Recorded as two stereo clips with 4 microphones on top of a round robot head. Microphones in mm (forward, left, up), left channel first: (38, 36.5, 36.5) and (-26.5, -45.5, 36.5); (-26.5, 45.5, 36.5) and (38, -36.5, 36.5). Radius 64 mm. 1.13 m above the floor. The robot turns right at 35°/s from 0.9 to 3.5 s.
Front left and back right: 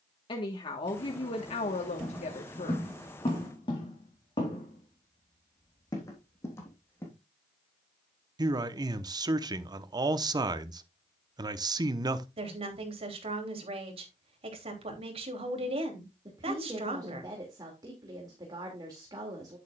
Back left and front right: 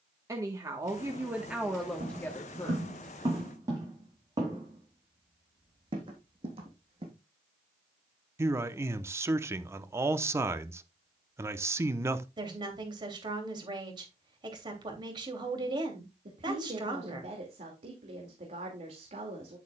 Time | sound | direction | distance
0.3 | a woman speaking | 10° left | 1.3 m
2.0 | footsteps | 40° right | 5 m
8.4 | a man speaking | 105° right | 0.8 m
12.4 | a woman speaking | 100° right | 3 m
16.2 | a woman speaking | 75° right | 2.5 m